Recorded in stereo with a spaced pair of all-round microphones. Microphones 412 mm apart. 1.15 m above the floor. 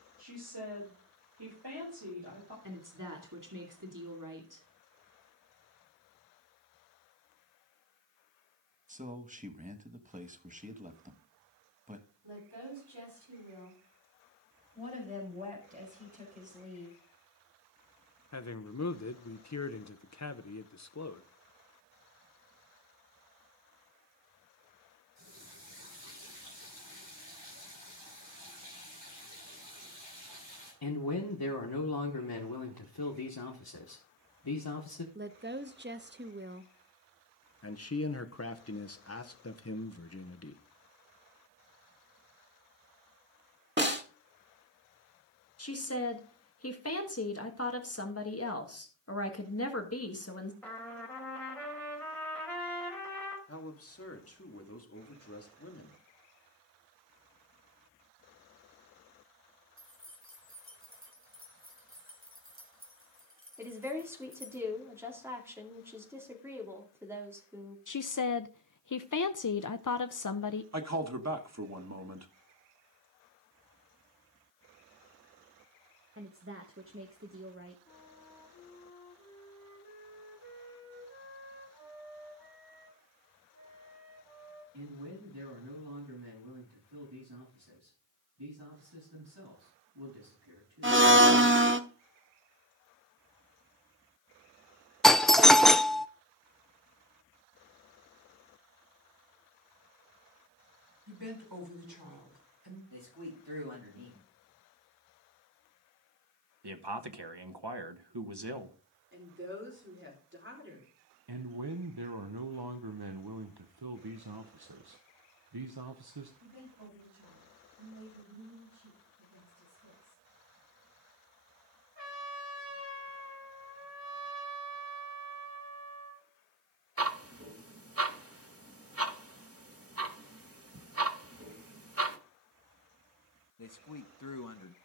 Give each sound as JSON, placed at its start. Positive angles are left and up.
{"t": 0.2, "sound": "a woman speaking", "side_deg": -80, "distance_m": 7.0}
{"t": 2.6, "sound": "a woman speaking", "side_deg": -50, "distance_m": 2.5}
{"t": 8.9, "sound": "a man speaking", "side_deg": -20, "distance_m": 1.3}
{"t": 12.2, "sound": "a woman speaking", "side_deg": -85, "distance_m": 6.5}
{"t": 14.8, "sound": "a woman speaking", "side_deg": -20, "distance_m": 4.5}
{"t": 18.3, "sound": "a man speaking", "side_deg": 40, "distance_m": 0.8}
{"t": 25.2, "sound": "a running tap", "side_deg": -85, "distance_m": 8.0}
{"t": 30.8, "sound": "a man speaking", "side_deg": 60, "distance_m": 1.2}
{"t": 35.1, "sound": "a woman speaking", "side_deg": -25, "distance_m": 0.6}
{"t": 37.6, "sound": "a man speaking", "side_deg": 35, "distance_m": 1.0}
{"t": 43.8, "sound": "a snare drum", "side_deg": -25, "distance_m": 1.4}
{"t": 45.6, "sound": "a woman speaking", "side_deg": 35, "distance_m": 1.5}
{"t": 50.6, "sound": "a trumpet", "side_deg": 5, "distance_m": 3.5}
{"t": 53.5, "sound": "a man speaking", "side_deg": 35, "distance_m": 2.0}
{"t": 59.8, "sound": "keys jangling", "side_deg": -30, "distance_m": 2.0}
{"t": 63.6, "sound": "a woman speaking", "side_deg": -5, "distance_m": 2.5}
{"t": 67.9, "sound": "a woman speaking", "side_deg": 50, "distance_m": 0.6}
{"t": 70.7, "sound": "a man speaking", "side_deg": -40, "distance_m": 1.0}
{"t": 76.2, "sound": "a woman speaking", "side_deg": -30, "distance_m": 1.2}
{"t": 77.8, "sound": "a flute", "side_deg": -60, "distance_m": 3.5}
{"t": 84.7, "sound": "a man speaking", "side_deg": -85, "distance_m": 9.0}
{"t": 90.8, "sound": "a blender", "side_deg": -30, "distance_m": 0.8}
{"t": 95.0, "sound": "a doorbell", "side_deg": 0, "distance_m": 0.5}
{"t": 101.1, "sound": "a woman speaking", "side_deg": -70, "distance_m": 7.0}
{"t": 102.9, "sound": "a man speaking", "side_deg": -85, "distance_m": 7.0}
{"t": 106.6, "sound": "a man speaking", "side_deg": -75, "distance_m": 1.2}
{"t": 109.1, "sound": "a woman speaking", "side_deg": -30, "distance_m": 4.0}
{"t": 111.3, "sound": "a man speaking", "side_deg": -65, "distance_m": 0.8}
{"t": 116.4, "sound": "a woman speaking", "side_deg": -80, "distance_m": 7.5}
{"t": 122.0, "sound": "a trumpet", "side_deg": -80, "distance_m": 9.0}
{"t": 127.0, "sound": "ticking", "side_deg": -35, "distance_m": 1.2}
{"t": 133.6, "sound": "a man speaking", "side_deg": 50, "distance_m": 0.8}